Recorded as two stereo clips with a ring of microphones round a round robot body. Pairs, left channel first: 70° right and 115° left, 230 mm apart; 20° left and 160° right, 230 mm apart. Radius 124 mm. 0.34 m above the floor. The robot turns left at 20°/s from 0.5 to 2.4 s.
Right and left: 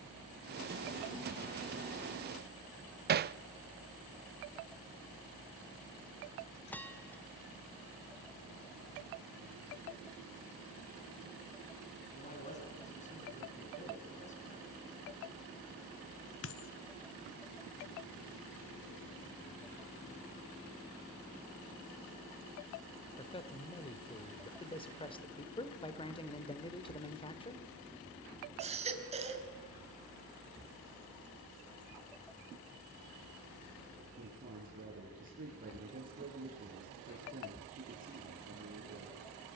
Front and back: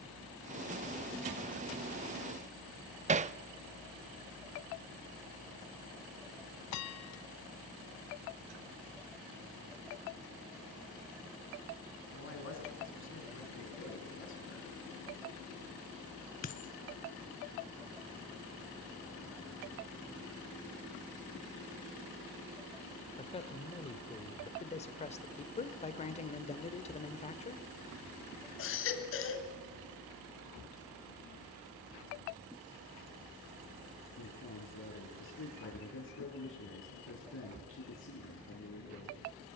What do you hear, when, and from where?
3.1 s hammering: 150° left, 0.5 m
6.7 s a bell: 15° left, 1.1 m
12.1 s a man speaking: 10° right, 4 m
16.4 s a dropped coin: 35° right, 0.5 m
23.2 s a man speaking: 20° right, 1.5 m
24.6 s a man speaking: 15° right, 1.5 m
28.6 s a baby crying: 50° left, 2 m
34.2 s a man speaking: 60° left, 4.5 m